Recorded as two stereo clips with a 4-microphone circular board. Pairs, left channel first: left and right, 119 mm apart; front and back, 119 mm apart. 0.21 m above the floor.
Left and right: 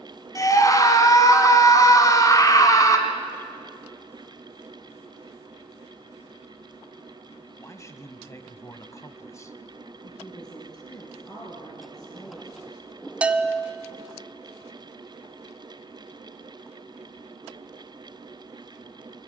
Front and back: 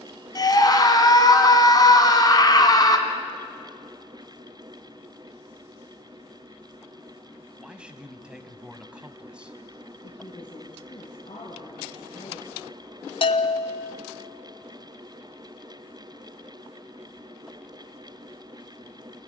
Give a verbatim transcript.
Why should you be taken for an accomplice?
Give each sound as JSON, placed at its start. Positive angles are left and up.
{"t": 0.3, "sound": "a scream", "azimuth_deg": 40, "distance_m": 2.5}
{"t": 7.6, "sound": "a man speaking", "azimuth_deg": 110, "distance_m": 1.2}
{"t": 10.0, "sound": "a woman speaking", "azimuth_deg": 35, "distance_m": 3.5}
{"t": 13.2, "sound": "a bell", "azimuth_deg": -15, "distance_m": 0.8}